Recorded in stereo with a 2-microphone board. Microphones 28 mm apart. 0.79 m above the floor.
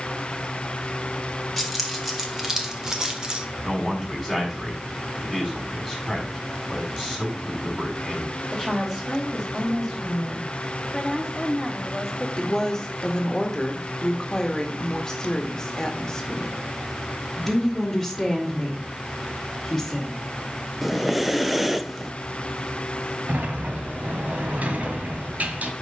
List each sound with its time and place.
1.6 s keys jangling: 5° right (ahead or behind), 2 m; by 3.5 s 35° right (ahead or behind), 1.5 m
3.6 s a man speaking: 10° right (ahead or behind), 4.5 m
8.5 s a woman speaking: 10° right (ahead or behind), 4 m
10.9 s a woman speaking: 5° right (ahead or behind), 2.5 m
12.4 s a woman speaking: 25° left (ahead or behind), 1.6 m
17.4 s a woman speaking: 5° left (ahead or behind), 2.5 m
20.8 s breathing: 5° right (ahead or behind), 0.6 m
23.3 s a sliding door: 65° right (ahead or behind), 1.5 m